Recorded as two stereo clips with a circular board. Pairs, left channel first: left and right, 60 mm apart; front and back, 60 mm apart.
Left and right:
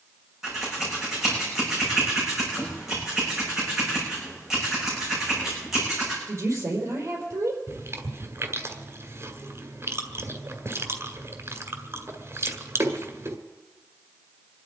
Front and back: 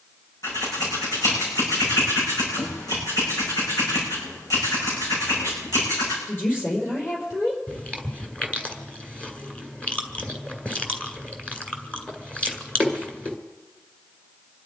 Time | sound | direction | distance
0.4 | scissors | 5° right | 8.5 m
6.3 | a woman speaking | 55° right | 5 m
7.7 | chewing | 65° right | 1.9 m